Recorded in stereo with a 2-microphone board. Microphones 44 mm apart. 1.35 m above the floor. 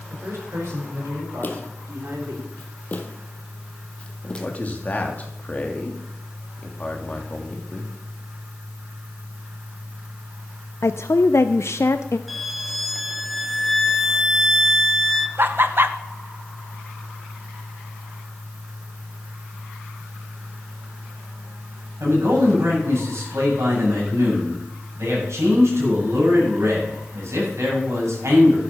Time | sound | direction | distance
0.1 | a man speaking | 85° right | 5.5 m
1.4 | footsteps | 40° left (ahead or behind) | 1.8 m
4.2 | a man speaking | 35° left (ahead or behind) | 2.5 m
10.8 | a woman speaking | 75° left (ahead or behind) | 0.5 m
12.3 | a violin | 5° right (ahead or behind) | 0.9 m
15.4 | laughter | 50° right (ahead or behind) | 1.2 m
22.0 | a man speaking | 85° right | 8 m